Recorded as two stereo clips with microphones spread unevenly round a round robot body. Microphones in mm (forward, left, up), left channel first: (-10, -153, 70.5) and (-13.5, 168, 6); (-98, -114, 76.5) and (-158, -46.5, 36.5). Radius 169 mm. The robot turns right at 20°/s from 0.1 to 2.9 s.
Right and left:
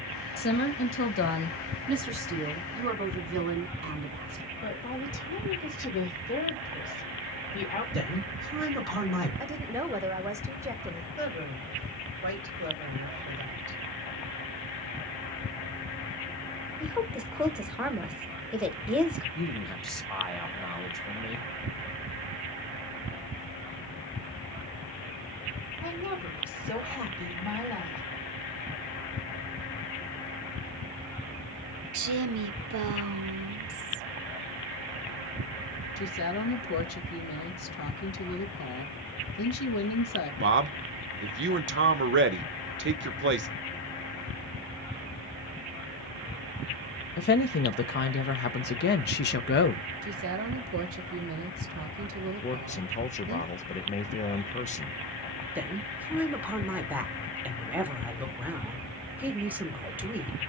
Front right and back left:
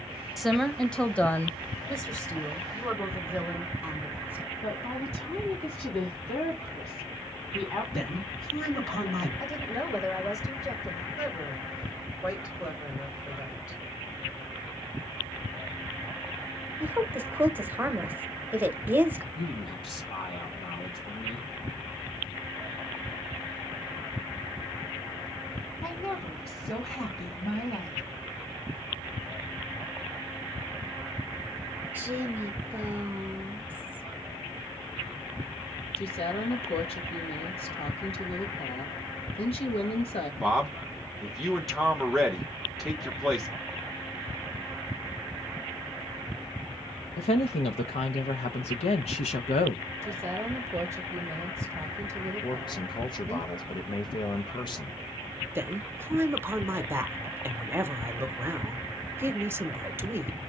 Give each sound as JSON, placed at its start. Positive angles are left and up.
{"t": 0.4, "sound": "a woman speaking", "azimuth_deg": -155, "distance_m": 1.3}
{"t": 1.9, "sound": "a woman speaking", "azimuth_deg": 15, "distance_m": 2.5}
{"t": 4.6, "sound": "a woman speaking", "azimuth_deg": -20, "distance_m": 1.9}
{"t": 7.9, "sound": "a woman speaking", "azimuth_deg": 0, "distance_m": 2.5}
{"t": 9.4, "sound": "a woman speaking", "azimuth_deg": 25, "distance_m": 1.0}
{"t": 11.2, "sound": "a woman speaking", "azimuth_deg": 25, "distance_m": 3.5}
{"t": 16.8, "sound": "a woman speaking", "azimuth_deg": 165, "distance_m": 1.1}
{"t": 19.4, "sound": "a man speaking", "azimuth_deg": 5, "distance_m": 1.2}
{"t": 25.8, "sound": "a woman speaking", "azimuth_deg": 5, "distance_m": 3.5}
{"t": 31.9, "sound": "a woman speaking", "azimuth_deg": 65, "distance_m": 0.8}
{"t": 36.0, "sound": "a woman speaking", "azimuth_deg": -45, "distance_m": 1.2}
{"t": 40.4, "sound": "a man speaking", "azimuth_deg": 65, "distance_m": 0.7}
{"t": 47.2, "sound": "a woman speaking", "azimuth_deg": -25, "distance_m": 0.6}
{"t": 50.0, "sound": "a woman speaking", "azimuth_deg": 110, "distance_m": 0.8}
{"t": 52.4, "sound": "a man speaking", "azimuth_deg": -20, "distance_m": 0.7}
{"t": 55.5, "sound": "a woman speaking", "azimuth_deg": 165, "distance_m": 1.0}